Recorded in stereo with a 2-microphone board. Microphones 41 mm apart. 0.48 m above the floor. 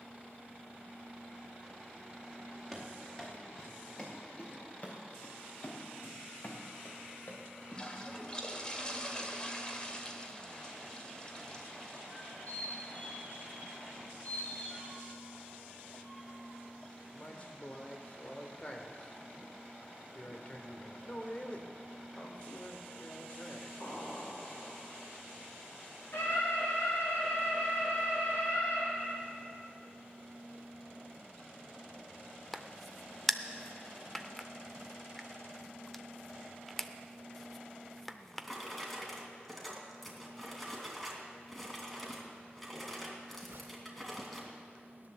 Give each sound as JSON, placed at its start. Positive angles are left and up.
{"t": 2.7, "sound": "running footsteps", "side_deg": 15, "distance_m": 4.0}
{"t": 7.7, "sound": "a toilet flushing", "side_deg": 25, "distance_m": 1.5}
{"t": 12.1, "sound": "a squeak", "side_deg": 45, "distance_m": 4.0}
{"t": 17.1, "sound": "a man speaking", "side_deg": 35, "distance_m": 1.6}
{"t": 23.8, "sound": "an explosion", "side_deg": 85, "distance_m": 7.5}
{"t": 26.1, "sound": "a scream", "side_deg": 80, "distance_m": 6.5}
{"t": 32.5, "sound": "a crack", "side_deg": 5, "distance_m": 0.6}
{"t": 38.1, "sound": "a drawer", "side_deg": 5, "distance_m": 3.0}
{"t": 43.5, "sound": "a gunshot", "side_deg": -75, "distance_m": 1.7}